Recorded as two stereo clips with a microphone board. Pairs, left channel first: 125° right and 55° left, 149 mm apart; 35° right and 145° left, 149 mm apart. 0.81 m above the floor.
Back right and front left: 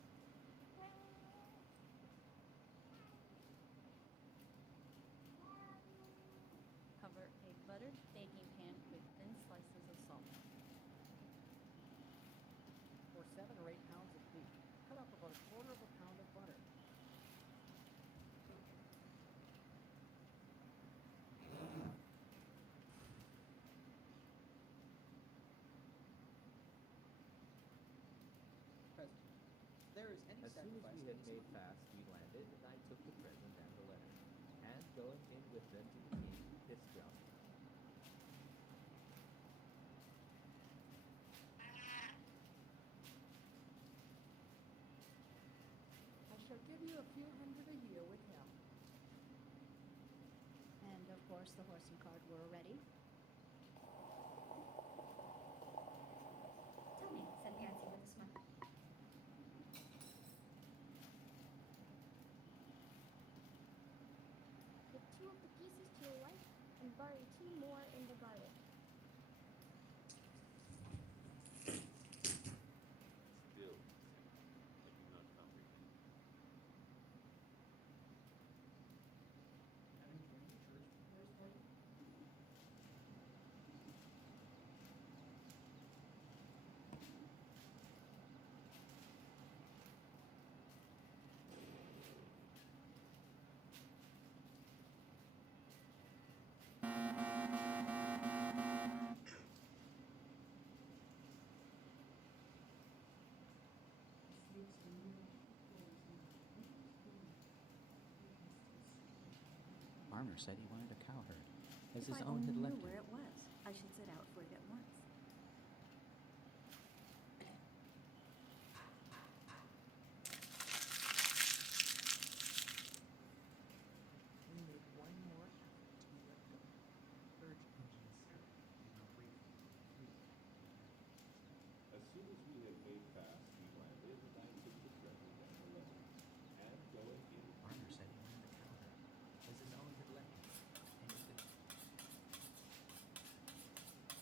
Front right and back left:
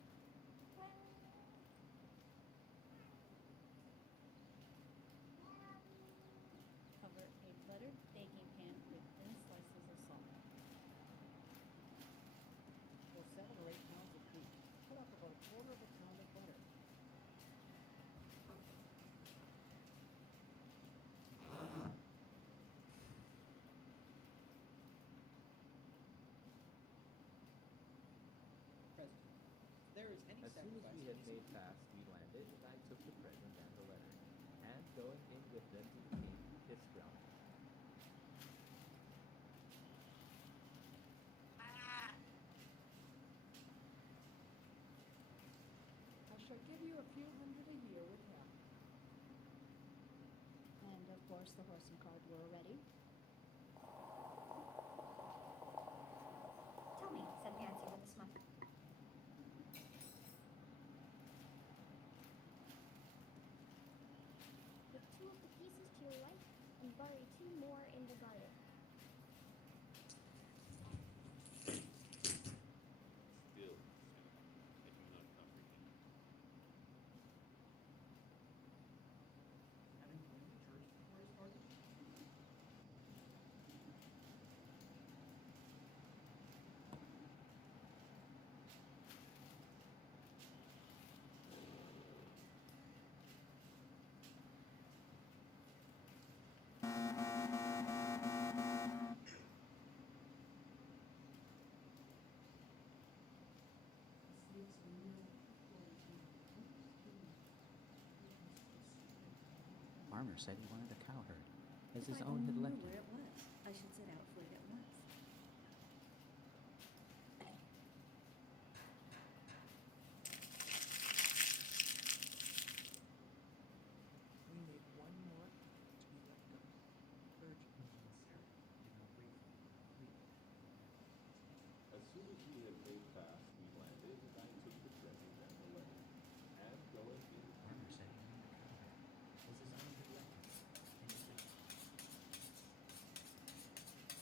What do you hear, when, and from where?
0.8 s a cat meowing: 155° right, 0.7 m; by 6.6 s 130° left, 8.5 m
7.0 s a woman speaking: 150° left, 1.3 m
13.1 s a man speaking: 40° right, 0.7 m
18.2 s a zipper: 120° right, 4 m
22.9 s an explosion: 135° left, 9 m
29.0 s a man speaking: 170° left, 1.6 m
30.4 s a man speaking: 170° right, 0.8 m
36.1 s a thud: 140° left, 9.5 m
41.6 s a cat meowing: 110° right, 1.1 m
46.3 s a woman speaking: 110° left, 1.2 m
50.8 s a woman speaking: 30° right, 1.1 m
53.8 s boiling: 140° right, 1.2 m
57.0 s a woman speaking: 125° right, 4.5 m
58.4 s frying: 150° left, 0.6 m
59.7 s cutlery clinking: 150° left, 5 m
64.9 s a woman speaking: 5° right, 1.1 m
70.1 s tearing paper: 90° right, 8 m
73.3 s a man speaking: 10° right, 1.7 m
80.0 s a man speaking: 115° right, 4.5 m
86.9 s a drawer: 160° right, 0.7 m
91.4 s an explosion: 15° left, 1.6 m
96.8 s an alarm: 10° right, 0.6 m
99.2 s a cough: 140° left, 2.5 m
104.3 s a woman speaking: 100° right, 6.5 m
110.1 s a man speaking: 165° right, 0.6 m
112.0 s a woman speaking: 155° left, 1.4 m
117.4 s a clink: 135° right, 1.5 m
118.7 s a gunshot: 145° left, 9.5 m
120.2 s crumpling: 35° right, 0.9 m
124.5 s a woman speaking: 110° left, 0.9 m
127.8 s a man speaking: 135° left, 9 m
131.9 s a man speaking: 20° left, 1.5 m
137.6 s a man speaking: 145° left, 3 m
140.4 s cutlery clinking: 25° right, 0.8 m